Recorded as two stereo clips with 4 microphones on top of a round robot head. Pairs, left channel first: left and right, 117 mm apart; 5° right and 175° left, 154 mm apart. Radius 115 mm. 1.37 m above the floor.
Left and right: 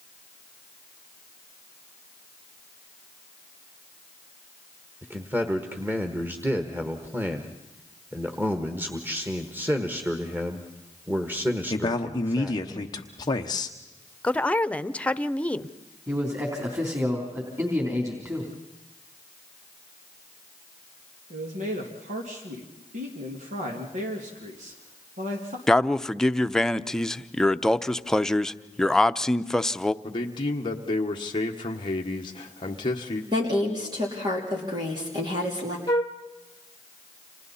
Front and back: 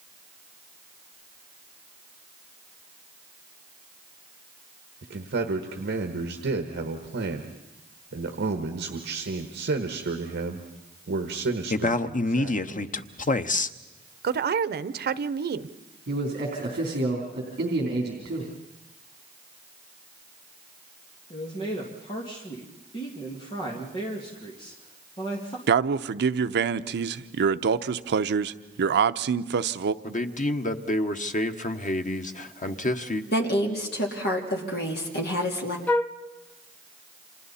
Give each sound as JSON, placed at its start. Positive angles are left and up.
{"t": 5.0, "sound": "a man speaking", "azimuth_deg": -165, "distance_m": 1.4}
{"t": 11.7, "sound": "a man speaking", "azimuth_deg": 30, "distance_m": 1.0}
{"t": 14.2, "sound": "a woman speaking", "azimuth_deg": 170, "distance_m": 0.9}
{"t": 16.1, "sound": "a man speaking", "azimuth_deg": -155, "distance_m": 3.5}
{"t": 21.3, "sound": "a man speaking", "azimuth_deg": -70, "distance_m": 2.5}
{"t": 25.7, "sound": "a man speaking", "azimuth_deg": 175, "distance_m": 0.7}
{"t": 30.0, "sound": "a man speaking", "azimuth_deg": 35, "distance_m": 1.3}
{"t": 33.3, "sound": "a woman speaking", "azimuth_deg": -30, "distance_m": 3.0}
{"t": 35.9, "sound": "a flute", "azimuth_deg": 65, "distance_m": 0.5}